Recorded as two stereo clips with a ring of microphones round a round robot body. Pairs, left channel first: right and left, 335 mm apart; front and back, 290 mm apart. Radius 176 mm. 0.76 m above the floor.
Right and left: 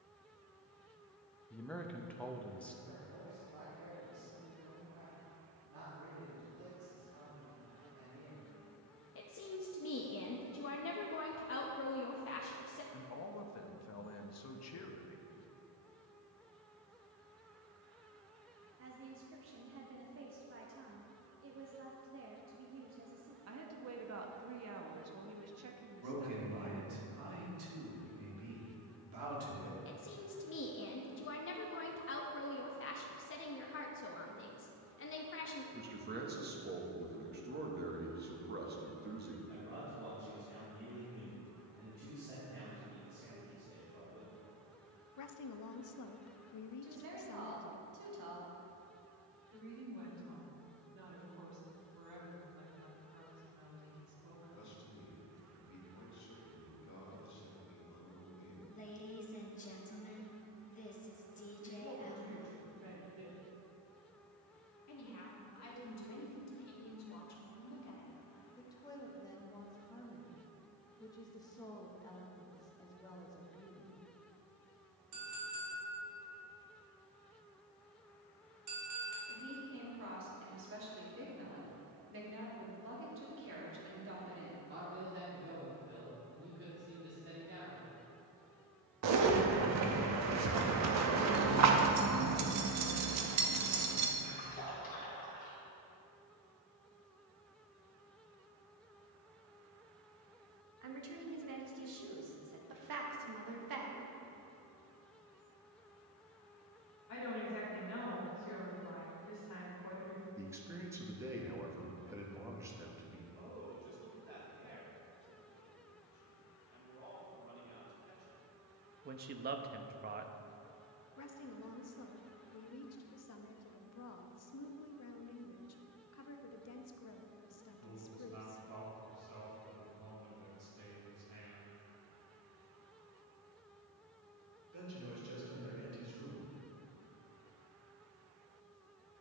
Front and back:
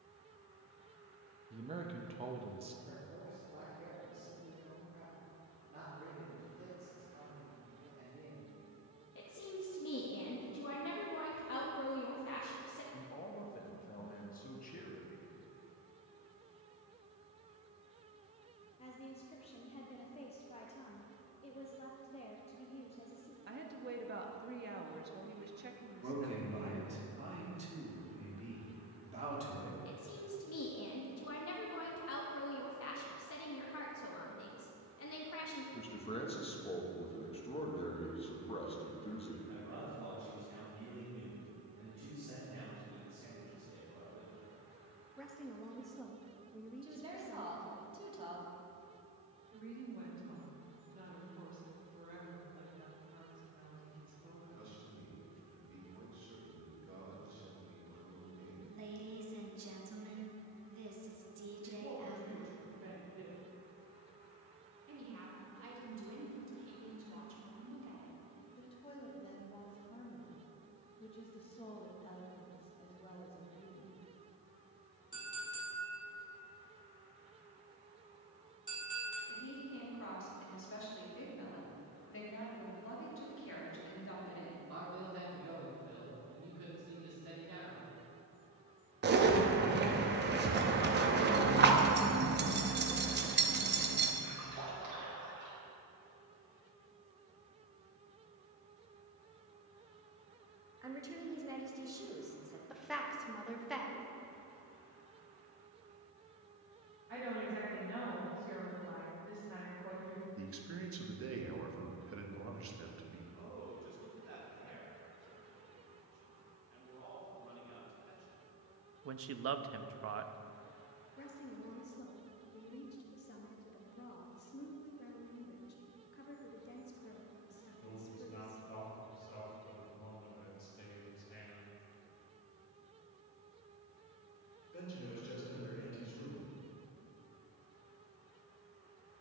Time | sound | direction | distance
1.5 | a man speaking | 170° right | 0.7 m
2.9 | a man speaking | 120° left | 1.9 m
9.2 | a woman speaking | 45° right | 0.6 m
12.9 | a man speaking | 60° right | 0.8 m
18.8 | a woman speaking | 60° left | 0.8 m
23.5 | a woman speaking | 130° left | 1.0 m
26.0 | a man speaking | 115° left | 2.5 m
29.9 | a woman speaking | 40° right | 0.7 m
35.7 | a man speaking | 55° left | 1.2 m
39.5 | a man speaking | 150° left | 2.5 m
45.2 | a woman speaking | 90° right | 0.6 m
46.8 | a woman speaking | 110° left | 2 m
49.5 | a woman speaking | 120° left | 2.5 m
54.5 | a man speaking | 130° right | 1.8 m
58.6 | a woman speaking | 155° right | 1.2 m
61.6 | a woman speaking | 140° left | 1.5 m
64.9 | a woman speaking | 130° right | 1.5 m
68.6 | a woman speaking | 30° right | 1.0 m
75.1 | a clink | 105° left | 2.5 m
79.3 | a woman speaking | 40° left | 2 m
84.7 | a man speaking | 145° left | 1.8 m
89.0 | a zipper | 125° left | 0.8 m
94.2 | a splash | 155° right | 2.5 m
100.8 | a woman speaking | 105° left | 1.3 m
102.7 | a woman speaking | 90° left | 1.5 m
107.1 | a woman speaking | 125° right | 2.5 m
110.4 | a man speaking | 170° left | 1.0 m
113.3 | a man speaking | 150° left | 2.5 m
119.0 | a man speaking | 145° left | 0.6 m
121.2 | a woman speaking | 50° right | 0.8 m
127.8 | a man speaking | 60° left | 3 m
134.7 | a man speaking | 50° left | 3 m